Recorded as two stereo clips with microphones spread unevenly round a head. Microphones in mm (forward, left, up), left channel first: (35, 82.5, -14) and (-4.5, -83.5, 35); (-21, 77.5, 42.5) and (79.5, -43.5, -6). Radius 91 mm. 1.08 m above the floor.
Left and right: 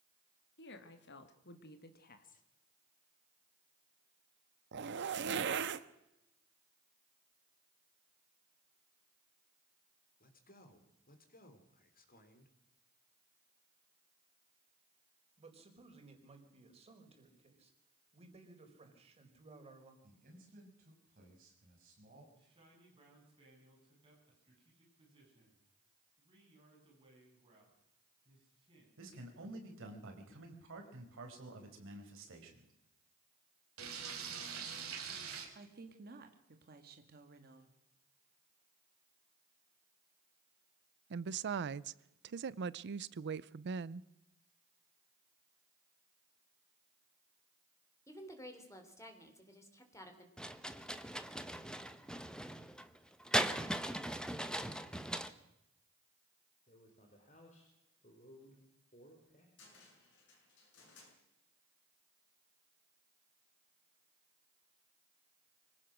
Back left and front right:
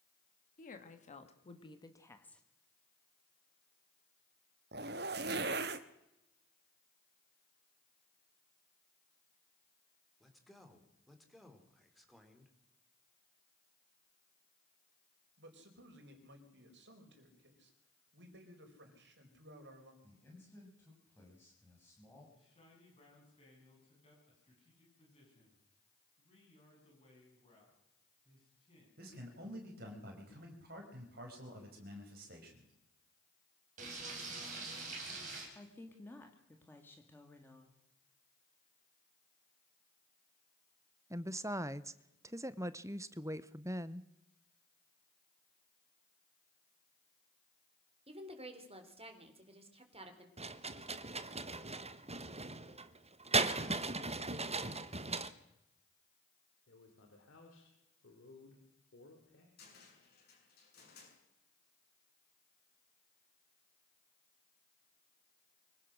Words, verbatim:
Here, I felt, would be the test. "Let's go, let's go," I exclaimed. But supposing it might be a solitary case, we baited afresh and threw out our line. The incident took place in a small, shiny brown spaniel took up a strategic position three yards away route. His chin. This can only be done by becoming part and parcel of its manifestation. "I think not," replied Chateau Renaud. "And besides, 'tisn't much use to wait for Ben." Even the greatest love stagnates if it is kept out of the... There was not a house, a road, or a path.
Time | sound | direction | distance
0.6 | a woman speaking | 90° left | 2.5 m
4.7 | a zipper | 90° right | 0.9 m
10.2 | a man speaking | 40° left | 3.5 m
15.4 | a man speaking | 45° right | 4.5 m
20.0 | a man speaking | 150° right | 7.5 m
22.4 | a man speaking | 170° right | 9 m
29.0 | a man speaking | 90° right | 4.5 m
33.8 | frying | 100° right | 5 m
35.5 | a woman speaking | 150° right | 2 m
41.1 | a woman speaking | 90° right | 0.6 m
48.1 | a woman speaking | 5° left | 3.5 m
50.4 | a rattle | 5° right | 1.1 m
56.7 | a man speaking | 130° left | 3.5 m
59.6 | a cupboard door | 105° left | 7 m